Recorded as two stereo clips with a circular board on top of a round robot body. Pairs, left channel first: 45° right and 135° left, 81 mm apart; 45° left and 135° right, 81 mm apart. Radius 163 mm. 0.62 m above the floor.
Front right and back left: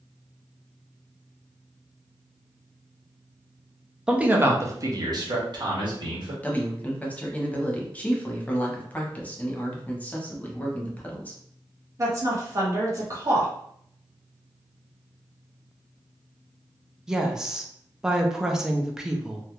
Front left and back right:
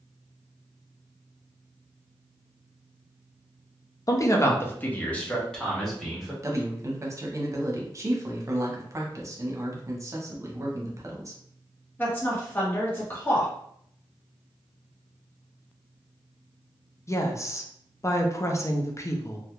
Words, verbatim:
Something about the figure struck Tom as being familiar. Debbie confessed her inability, chiefly from lack of practice in the art of incessantly working the pedals. That's not thunder, it's a cough. Yes, by oppressing the people.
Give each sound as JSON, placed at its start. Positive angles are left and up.
{"t": 4.1, "sound": "a man speaking", "azimuth_deg": 60, "distance_m": 0.7}
{"t": 6.4, "sound": "a man speaking", "azimuth_deg": -110, "distance_m": 0.9}
{"t": 12.0, "sound": "a woman speaking", "azimuth_deg": 105, "distance_m": 1.4}
{"t": 17.1, "sound": "a woman speaking", "azimuth_deg": 55, "distance_m": 0.7}